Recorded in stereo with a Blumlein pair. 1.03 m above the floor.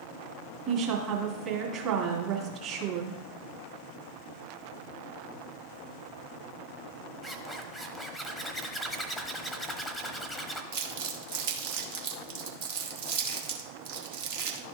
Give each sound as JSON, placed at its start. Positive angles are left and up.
{"t": 0.7, "sound": "a woman speaking", "azimuth_deg": -35, "distance_m": 2.5}
{"t": 7.2, "sound": "a zipper", "azimuth_deg": -5, "distance_m": 1.0}
{"t": 10.7, "sound": "crumpling", "azimuth_deg": -50, "distance_m": 1.1}